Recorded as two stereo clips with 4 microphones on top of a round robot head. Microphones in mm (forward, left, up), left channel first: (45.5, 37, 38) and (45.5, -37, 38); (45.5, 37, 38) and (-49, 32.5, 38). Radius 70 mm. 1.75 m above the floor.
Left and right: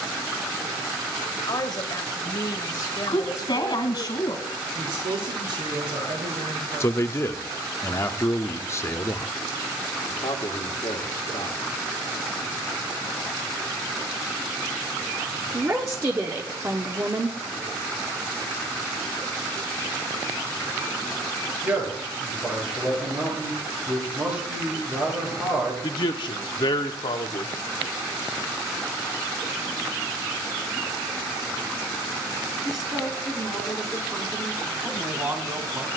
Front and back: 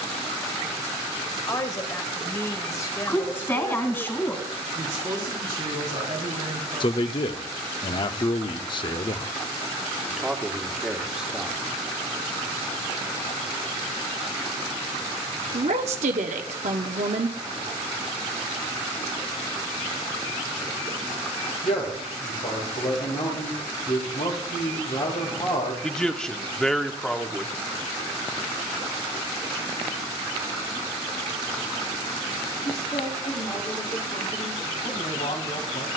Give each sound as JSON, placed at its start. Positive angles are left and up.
{"t": 1.5, "sound": "a woman speaking", "azimuth_deg": 60, "distance_m": 1.5}
{"t": 3.1, "sound": "a woman speaking", "azimuth_deg": 65, "distance_m": 2.5}
{"t": 4.8, "sound": "a man speaking", "azimuth_deg": -115, "distance_m": 3.5}
{"t": 6.8, "sound": "a man speaking", "azimuth_deg": 40, "distance_m": 0.6}
{"t": 10.1, "sound": "a man speaking", "azimuth_deg": 100, "distance_m": 1.3}
{"t": 15.5, "sound": "a woman speaking", "azimuth_deg": -160, "distance_m": 0.9}
{"t": 21.6, "sound": "a man speaking", "azimuth_deg": -15, "distance_m": 7.5}
{"t": 25.8, "sound": "a man speaking", "azimuth_deg": 85, "distance_m": 0.9}
{"t": 32.6, "sound": "a woman speaking", "azimuth_deg": -5, "distance_m": 4.5}
{"t": 34.8, "sound": "a man speaking", "azimuth_deg": -25, "distance_m": 2.5}